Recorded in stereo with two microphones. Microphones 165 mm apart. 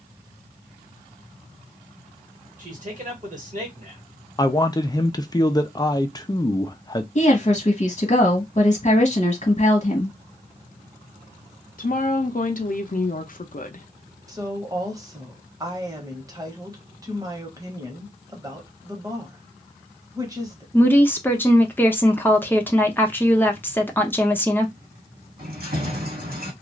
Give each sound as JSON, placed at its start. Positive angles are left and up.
{"t": 2.6, "sound": "a man speaking", "side_deg": -50, "distance_m": 1.6}
{"t": 4.4, "sound": "a man speaking", "side_deg": 25, "distance_m": 0.5}
{"t": 7.2, "sound": "a woman speaking", "side_deg": 40, "distance_m": 0.9}
{"t": 11.8, "sound": "a woman speaking", "side_deg": 55, "distance_m": 0.6}
{"t": 14.3, "sound": "a woman speaking", "side_deg": -20, "distance_m": 1.1}
{"t": 20.7, "sound": "a woman speaking", "side_deg": 10, "distance_m": 0.7}
{"t": 25.4, "sound": "keys jangling", "side_deg": -65, "distance_m": 1.7}